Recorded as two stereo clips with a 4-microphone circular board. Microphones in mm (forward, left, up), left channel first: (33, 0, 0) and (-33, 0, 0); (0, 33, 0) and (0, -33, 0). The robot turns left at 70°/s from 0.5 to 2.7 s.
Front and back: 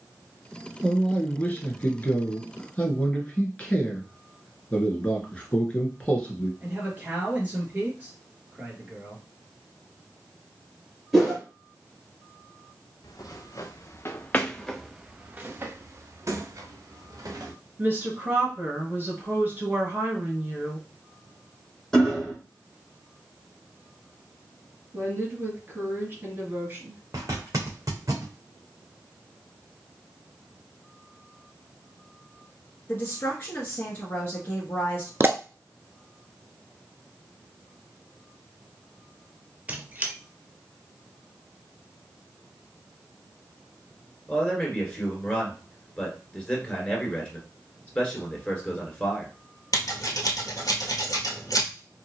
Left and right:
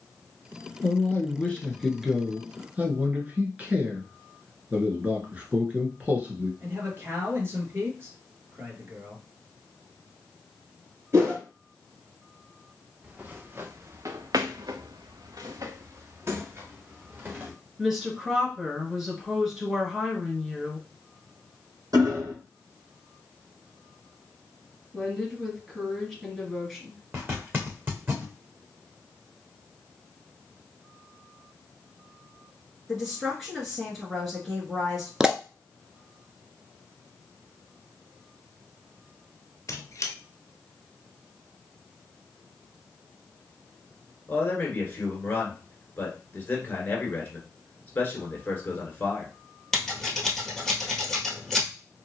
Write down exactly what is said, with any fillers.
Oh, I wish I could go. I wonder if he'd care. The little doctor spoke impulsively. And have a cow and some pigs? Cried the girl. Mister Cropper was opposed to our hiring you. Blended with courage and devotion. The destruction of Santa Rosa gave rise to... Well, there may be a few of them run, but there's them kind in every regiment, especially when they first goes on a fire.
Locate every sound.
0.8 s a man speaking: 80° left, 1.2 m; by 6.5 s 50° right, 1.2 m
6.6 s a man speaking: 125° right, 2 m
11.1 s a whoosh: 95° right, 2.5 m
13.0 s footsteps: 25° right, 1.0 m; by 17.5 s 150° right, 1.7 m
17.8 s a woman speaking: 165° right, 1.7 m
21.9 s hammering: 80° right, 1.6 m
24.9 s a woman speaking: 175° right, 1.8 m
27.1 s a zipper: 145° right, 1.7 m
32.9 s a woman speaking: 5° right, 1.2 m
35.2 s a pop: 165° right, 0.5 m
39.7 s a squeak: 115° left, 0.7 m
44.3 s a man speaking: 55° left, 1.6 m
49.7 s scissors: 5° left, 1.4 m